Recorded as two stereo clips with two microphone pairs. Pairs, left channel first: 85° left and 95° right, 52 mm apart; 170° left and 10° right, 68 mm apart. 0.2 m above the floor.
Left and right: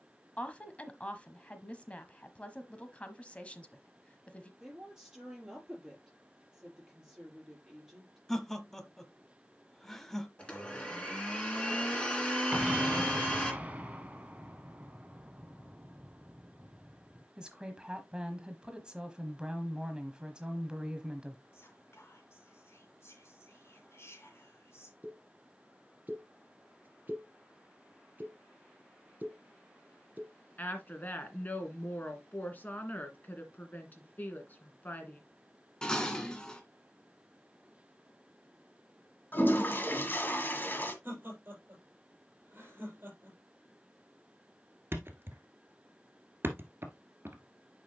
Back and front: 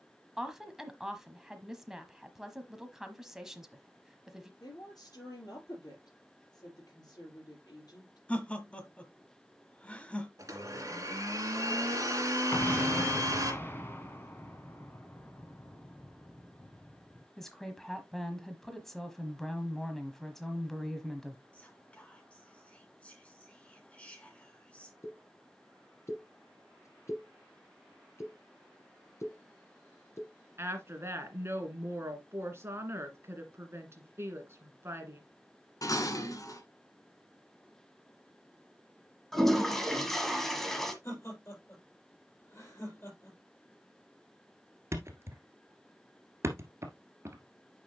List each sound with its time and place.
0.4 s a woman speaking: 65° left, 1.1 m
4.6 s a woman speaking: 170° right, 6 m
8.3 s laughter: 165° left, 1.0 m
10.4 s a blender: 20° left, 2.5 m
12.5 s an explosion: 145° right, 1.5 m
17.4 s a woman speaking: 115° right, 1.1 m
21.5 s whispering: 100° left, 2.5 m
25.0 s a pop: 145° right, 2 m
30.6 s a woman speaking: 35° left, 2 m
35.8 s dishes clattering: 160° left, 1.6 m
39.3 s a toilet flushing: 90° left, 1.5 m
41.0 s laughter: 140° right, 6 m
44.9 s a thud: 55° right, 1.3 m